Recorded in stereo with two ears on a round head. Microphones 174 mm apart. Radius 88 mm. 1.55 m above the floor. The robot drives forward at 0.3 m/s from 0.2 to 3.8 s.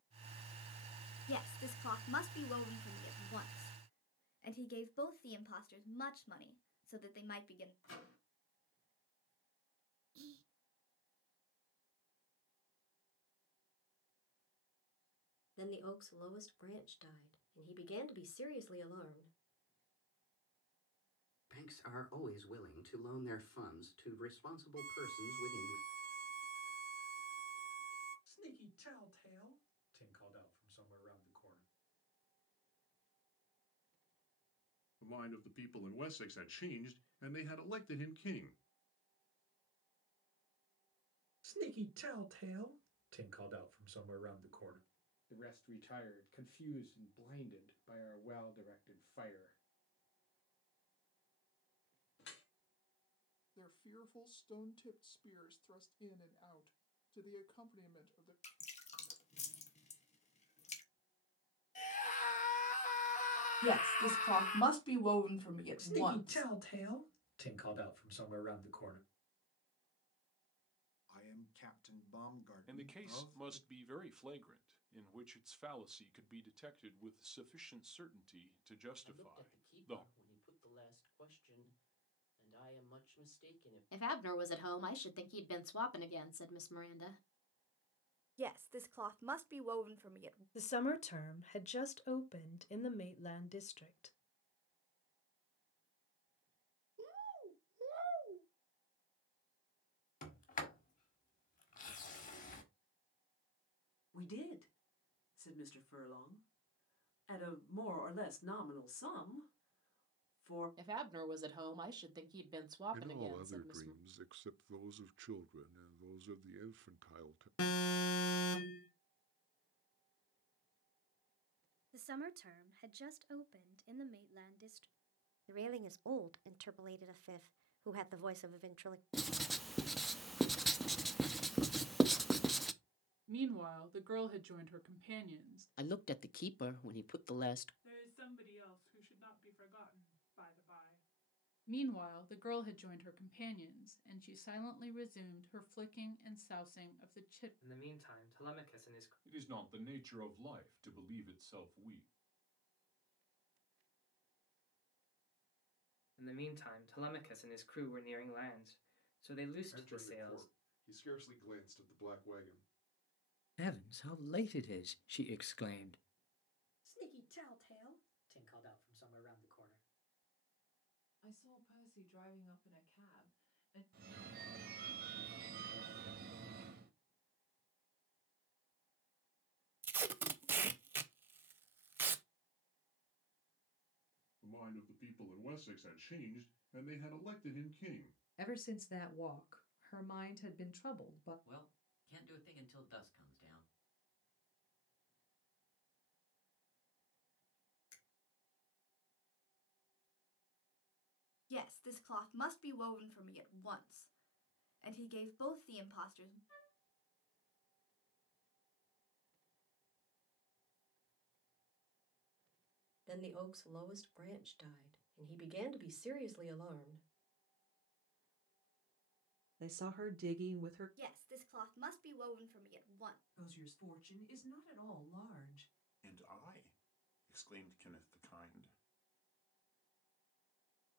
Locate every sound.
1.3 s a woman speaking: 75° left (ahead or behind), 0.8 m; by 7.7 s 50° left (ahead or behind), 1.0 m
7.8 s a microwave: 70° left (ahead or behind), 3 m
10.2 s whispering: 75° right (ahead or behind), 0.8 m
15.6 s a woman speaking: 75° left (ahead or behind), 1.7 m
21.5 s a man speaking: 80° left, 5 m
24.8 s a violin: 50° right (ahead or behind), 0.9 m
28.3 s a man speaking: 85° left, 4.5 m
35.0 s a man speaking: 70° left (ahead or behind), 1.3 m
41.4 s a man speaking: 80° right, 2 m
45.3 s a man speaking: 50° left (ahead or behind), 1.2 m
52.2 s dripping: 65° left (ahead or behind), 2.0 m
53.6 s a woman speaking: 25° left (ahead or behind), 1.6 m
58.4 s dripping: 35° left (ahead or behind), 1.2 m
61.8 s a scream: 40° left (ahead or behind), 1.9 m
63.6 s a woman speaking: 30° left (ahead or behind), 3 m
65.8 s a man speaking: 70° left (ahead or behind), 4 m
71.1 s a man speaking: 70° left (ahead or behind), 1.3 m
72.7 s a man speaking: 5° right (ahead or behind), 1.3 m
79.0 s a woman speaking: 85° left, 4.5 m
83.9 s a woman speaking: 85° left, 1.4 m
88.4 s a woman speaking: 10° right (ahead or behind), 0.5 m
90.5 s a woman speaking: 35° left (ahead or behind), 0.7 m
97.0 s a bird: 60° right (ahead or behind), 1.4 m
100.2 s a sliding door: 40° left (ahead or behind), 1.6 m
104.1 s a woman speaking: 80° left, 2.5 m
110.8 s a woman speaking: 20° right (ahead or behind), 2.0 m
112.9 s a man speaking: 65° right (ahead or behind), 0.6 m
117.6 s an alarm: 80° left, 1.7 m
121.9 s a woman speaking: 55° right (ahead or behind), 0.8 m
125.5 s a woman speaking: 80° right, 0.6 m
129.1 s writing: centre (ahead or behind), 0.6 m
133.3 s a woman speaking: 75° right (ahead or behind), 0.8 m
135.8 s a woman speaking: 45° left (ahead or behind), 0.6 m
137.8 s a woman speaking: 80° left, 4 m
141.7 s a woman speaking: 45° left (ahead or behind), 1.3 m
147.6 s a man speaking: 80° left, 4 m
149.2 s a man speaking: 20° right (ahead or behind), 3.5 m
156.2 s a man speaking: 55° left (ahead or behind), 2 m
159.7 s a man speaking: 85° left, 3.5 m
163.6 s a man speaking: 60° left (ahead or behind), 0.7 m
166.8 s a man speaking: 75° left (ahead or behind), 3.5 m
171.2 s a woman speaking: 85° left, 2.5 m
173.9 s a phone ringing: 50° right (ahead or behind), 1.2 m
179.8 s tape being pulled: 10° right (ahead or behind), 0.5 m
184.4 s a man speaking: 45° left (ahead or behind), 2.5 m
188.4 s a woman speaking: 50° left (ahead or behind), 1.2 m
191.4 s a man speaking: 80° left, 4 m
197.9 s a finger snap: 60° left (ahead or behind), 2 m
201.5 s a woman speaking: 85° left, 1.3 m
206.5 s a flute: 80° left, 5 m
213.1 s a woman speaking: 5° right (ahead or behind), 3 m
219.6 s a woman speaking: 50° right (ahead or behind), 0.7 m
221.0 s a woman speaking: 50° right (ahead or behind), 1.7 m
223.4 s a woman speaking: 70° left (ahead or behind), 4.5 m
226.0 s a man speaking: 15° left (ahead or behind), 2.0 m